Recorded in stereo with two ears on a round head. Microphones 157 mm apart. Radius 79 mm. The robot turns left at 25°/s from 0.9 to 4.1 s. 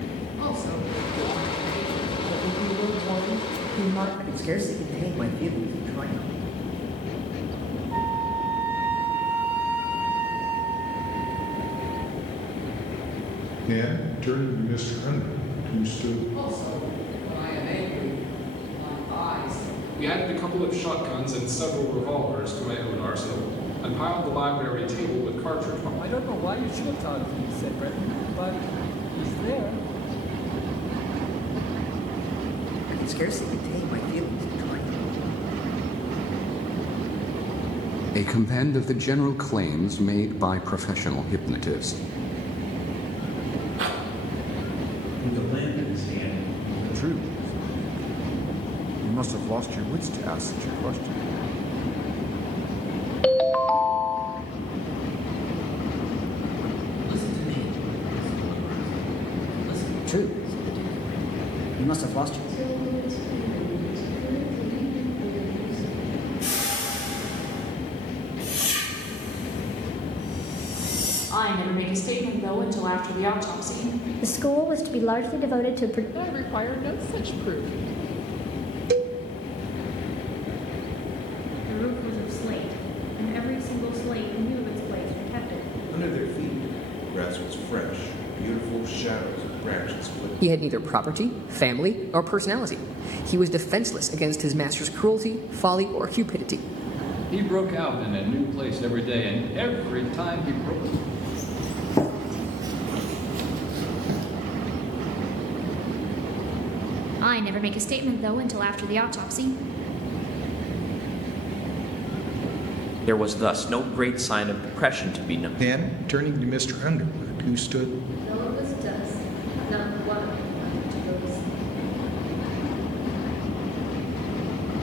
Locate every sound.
0.4 s a woman speaking: 85° left, 2.5 m; by 2.2 s 55° left, 2.5 m
2.3 s a woman speaking: 45° left, 1.2 m; by 4.1 s straight ahead, 1.2 m
4.2 s a man speaking: 10° right (ahead or behind), 1.8 m
7.9 s a flute: 10° right (ahead or behind), 1.1 m
13.7 s a man speaking: 50° left (ahead or behind), 1.4 m
16.3 s a woman speaking: 55° left (ahead or behind), 4.5 m
20.0 s a man speaking: 5° left (ahead or behind), 3.5 m
26.0 s a man speaking: 20° left (ahead or behind), 1.4 m
32.9 s a man speaking: 60° left (ahead or behind), 1.2 m
38.1 s a man speaking: 20° left (ahead or behind), 0.6 m
43.8 s a zipper: 75° right (ahead or behind), 2 m
45.2 s a man speaking: 50° left (ahead or behind), 5 m
47.0 s a man speaking: 15° right (ahead or behind), 0.6 m
53.2 s a ringtone: 5° left (ahead or behind), 0.6 m
57.0 s a man speaking: 80° left, 3.5 m
60.1 s a man speaking: 25° left (ahead or behind), 1.0 m
62.5 s a woman speaking: 50° left (ahead or behind), 6.5 m
66.4 s a whoosh: 40° left (ahead or behind), 5 m
71.3 s a woman speaking: 20° left (ahead or behind), 2 m
74.2 s a woman speaking: 15° left (ahead or behind), 0.9 m
76.1 s a woman speaking: 25° left (ahead or behind), 0.9 m
78.9 s a cowbell: 60° right (ahead or behind), 0.7 m
81.7 s a woman speaking: 55° left (ahead or behind), 1.6 m
85.9 s a man speaking: 35° left (ahead or behind), 1.5 m
90.4 s a man speaking: 15° right (ahead or behind), 0.5 m
97.3 s a man speaking: 5° right (ahead or behind), 1.8 m
100.8 s running footsteps: 55° left (ahead or behind), 1.5 m; by 104.3 s 60° right (ahead or behind), 2.0 m
107.2 s a woman speaking: 50° right (ahead or behind), 0.7 m
113.1 s a man speaking: centre (ahead or behind), 0.9 m
115.6 s a man speaking: 55° right (ahead or behind), 0.8 m
118.2 s a woman speaking: 55° right (ahead or behind), 3 m